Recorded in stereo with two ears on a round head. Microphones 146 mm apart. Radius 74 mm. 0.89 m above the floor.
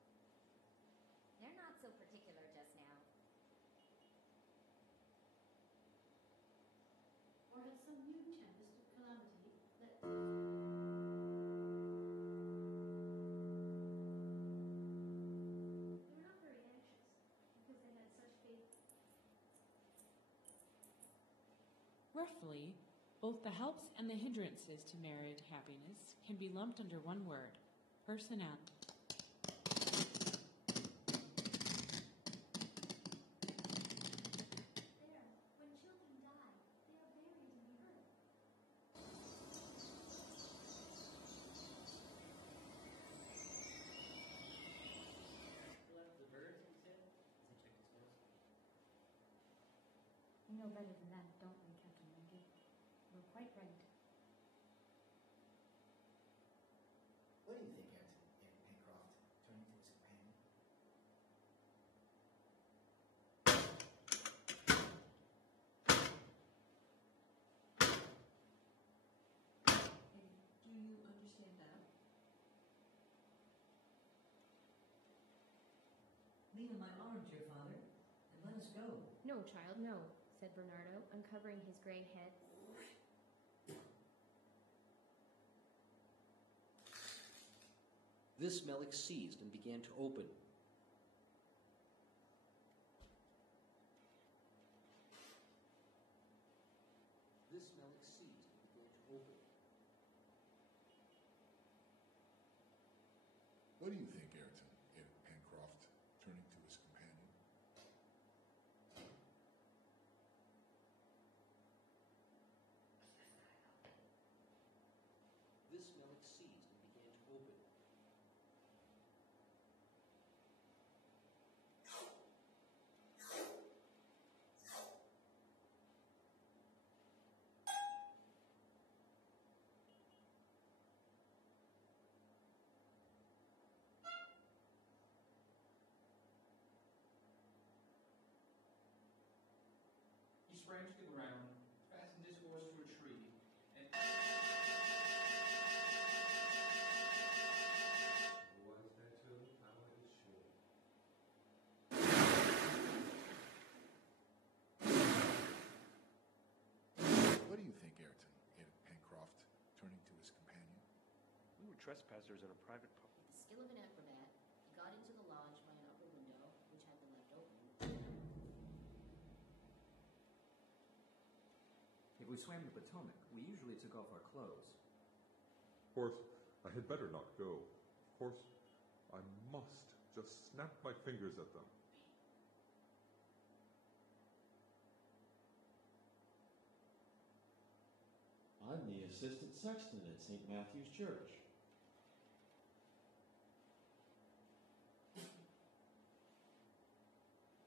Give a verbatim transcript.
They're not so particular just now. Or has some new tempest of calamity let They were not very anxious because they had such faith. Roughly, both the helps and the hindrances to married happiness can be lumped under one word: personality. There, when children die, they are buried in the earth. The birds, you said? We know better than that, don't we, Captain Lincoln? We're quite right. What do you think, Captain Pencroft, turning to his companion? And do you understand that? Lean on my arm, dear father, and let us go. No, child, no, said Bernardo, uncovering his gray head. This Melek seized and began to open. This Melek seized and began to open. What do you think, Ayrton? added Pencroft, turning to his companion. This Melek seized and began to open. He sprang to the ground, fastened his horse to a tree, and was there too? How it is sure. What do you think, Ayrton? added Pencroft, turning to his companion. We were trespassers at a private pub. With the skill of an acrobat, he got into the lodge by an upper window, which had been left open. If we swam the Potomac, we usually took off our clothes. Of course, I had better not go. Of course, I must just snap my fingers at them. I'm the assistant sexton at Saint Matthew's Church.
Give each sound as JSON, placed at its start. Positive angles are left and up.
{"t": 1.4, "sound": "a woman speaking", "side_deg": -20, "distance_m": 1.5}
{"t": 7.5, "sound": "a woman speaking", "side_deg": -80, "distance_m": 5.0}
{"t": 10.0, "sound": "a piano", "side_deg": 20, "distance_m": 0.9}
{"t": 16.1, "sound": "a woman speaking", "side_deg": -50, "distance_m": 1.5}
{"t": 18.7, "sound": "keys jangling", "side_deg": -60, "distance_m": 1.7}
{"t": 22.1, "sound": "a woman speaking", "side_deg": 30, "distance_m": 0.5}
{"t": 28.7, "sound": "tape being pulled", "side_deg": 25, "distance_m": 0.6}
{"t": 35.0, "sound": "a woman speaking", "side_deg": 65, "distance_m": 2.5}
{"t": 39.0, "sound": "a bird", "side_deg": 25, "distance_m": 1.2}
{"t": 45.9, "sound": "a man speaking", "side_deg": 60, "distance_m": 2.5}
{"t": 50.5, "sound": "a woman speaking", "side_deg": 10, "distance_m": 1.6}
{"t": 57.5, "sound": "a man speaking", "side_deg": -25, "distance_m": 3.0}
{"t": 63.5, "sound": "a door slam", "side_deg": 75, "distance_m": 0.7}
{"t": 70.1, "sound": "a woman speaking", "side_deg": 25, "distance_m": 1.6}
{"t": 76.5, "sound": "a man speaking", "side_deg": -25, "distance_m": 5.5}
{"t": 79.2, "sound": "a woman speaking", "side_deg": -50, "distance_m": 0.6}
{"t": 82.4, "sound": "throat clearing", "side_deg": 15, "distance_m": 3.0}
{"t": 86.8, "sound": "crushing", "side_deg": 10, "distance_m": 3.0}
{"t": 88.4, "sound": "a man speaking", "side_deg": -30, "distance_m": 0.8}
{"t": 93.0, "sound": "a whoosh", "side_deg": 35, "distance_m": 0.9}
{"t": 94.9, "sound": "a drawer", "side_deg": 40, "distance_m": 4.5}
{"t": 97.5, "sound": "a man speaking", "side_deg": 20, "distance_m": 1.7}
{"t": 103.8, "sound": "a man speaking", "side_deg": -45, "distance_m": 1.1}
{"t": 107.8, "sound": "a microwave", "side_deg": -25, "distance_m": 3.0}
{"t": 113.0, "sound": "whispering", "side_deg": -15, "distance_m": 4.5}
{"t": 115.7, "sound": "a man speaking", "side_deg": 40, "distance_m": 1.8}
{"t": 121.8, "sound": "tape being pulled", "side_deg": 60, "distance_m": 3.0}
{"t": 127.7, "sound": "a bell", "side_deg": -55, "distance_m": 5.0}
{"t": 134.0, "sound": "a violin", "side_deg": -25, "distance_m": 8.0}
{"t": 140.5, "sound": "a man speaking", "side_deg": 40, "distance_m": 6.0}
{"t": 143.9, "sound": "an alarm", "side_deg": -70, "distance_m": 4.0}
{"t": 148.4, "sound": "a man speaking", "side_deg": -30, "distance_m": 8.0}
{"t": 151.9, "sound": "a whoosh", "side_deg": -70, "distance_m": 0.6}
{"t": 157.5, "sound": "a man speaking", "side_deg": -5, "distance_m": 0.6}
{"t": 161.6, "sound": "a man speaking", "side_deg": 5, "distance_m": 0.6}
{"t": 163.2, "sound": "a woman speaking", "side_deg": -60, "distance_m": 1.5}
{"t": 167.8, "sound": "an explosion", "side_deg": 35, "distance_m": 1.5}
{"t": 172.2, "sound": "a man speaking", "side_deg": 20, "distance_m": 0.9}
{"t": 176.0, "sound": "a man speaking", "side_deg": -20, "distance_m": 0.5}
{"t": 181.9, "sound": "whispering", "side_deg": -70, "distance_m": 6.0}
{"t": 188.6, "sound": "a man speaking", "side_deg": -40, "distance_m": 1.2}
{"t": 195.2, "sound": "a snare drum", "side_deg": -50, "distance_m": 4.5}